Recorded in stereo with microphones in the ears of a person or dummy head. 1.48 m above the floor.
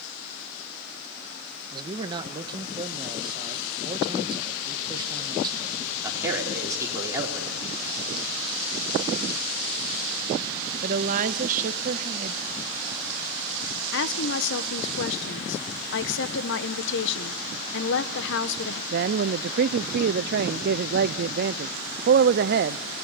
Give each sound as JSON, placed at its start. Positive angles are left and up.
{"t": 1.7, "sound": "a man speaking", "side_deg": -25, "distance_m": 1.2}
{"t": 6.0, "sound": "a man speaking", "side_deg": -15, "distance_m": 4.0}
{"t": 10.8, "sound": "a woman speaking", "side_deg": -45, "distance_m": 1.2}
{"t": 13.9, "sound": "a woman speaking", "side_deg": 60, "distance_m": 1.2}
{"t": 18.9, "sound": "a man speaking", "side_deg": -50, "distance_m": 0.5}